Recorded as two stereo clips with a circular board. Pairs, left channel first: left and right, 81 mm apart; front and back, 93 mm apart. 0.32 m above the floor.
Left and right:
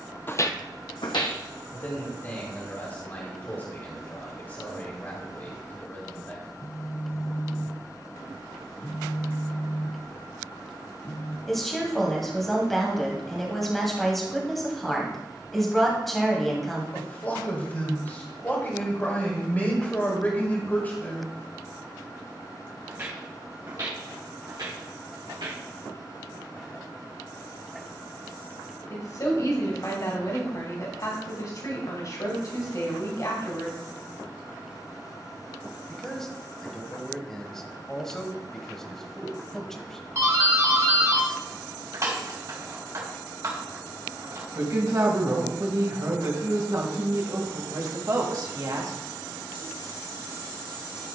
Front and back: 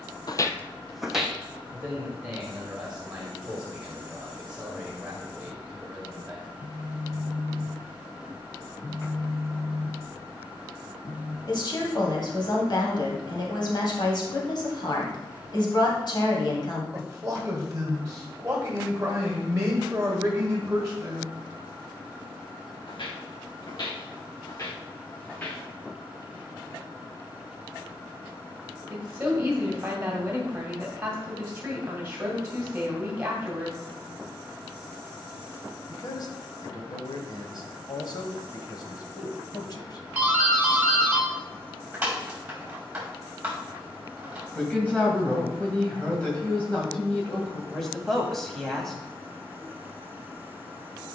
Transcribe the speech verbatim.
Didn't think underestimate full speed interdrive, accelerating rapidly to the rhythm section. His cheerfulness was unbounded, and it was matched by his goodness of heart, his broad charity and comfort. A flock of things, squawking and crying, made for our rigging and perched there. It's so easy to find out a wedding party that passed through the street on a Shrove Tuesday a week afterwards. Because I don't know where it is. Also, because it's full of poachers. Quickens-Averrow, when he heard that he was not to meet or cook with the folks, he asked,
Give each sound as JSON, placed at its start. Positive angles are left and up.
{"t": 0.3, "sound": "footsteps", "azimuth_deg": 30, "distance_m": 0.5}
{"t": 1.7, "sound": "a man speaking", "azimuth_deg": 115, "distance_m": 1.6}
{"t": 6.6, "sound": "a phone buzzing", "azimuth_deg": 45, "distance_m": 0.9}
{"t": 11.5, "sound": "a woman speaking", "azimuth_deg": 0, "distance_m": 2.0}
{"t": 16.9, "sound": "a man speaking", "azimuth_deg": 130, "distance_m": 1.7}
{"t": 22.9, "sound": "footsteps", "azimuth_deg": -25, "distance_m": 2.5}
{"t": 28.9, "sound": "a woman speaking", "azimuth_deg": 110, "distance_m": 2.0}
{"t": 35.9, "sound": "a man speaking", "azimuth_deg": 5, "distance_m": 1.3}
{"t": 40.1, "sound": "a doorbell", "azimuth_deg": -110, "distance_m": 3.0}
{"t": 44.5, "sound": "a woman speaking", "azimuth_deg": -70, "distance_m": 1.7}
{"t": 47.7, "sound": "a man speaking", "azimuth_deg": -85, "distance_m": 1.9}